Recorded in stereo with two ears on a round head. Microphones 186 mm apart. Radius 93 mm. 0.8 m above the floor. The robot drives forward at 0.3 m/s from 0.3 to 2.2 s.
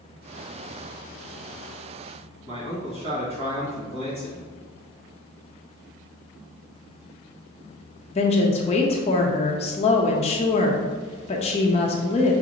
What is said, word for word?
My uncle shot a triumphant glance at me. Vengeance waits for her, slow and sure, but she must live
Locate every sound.
2.5 s a man speaking: 30° right (ahead or behind), 1.4 m
8.2 s a woman speaking: 30° left (ahead or behind), 0.6 m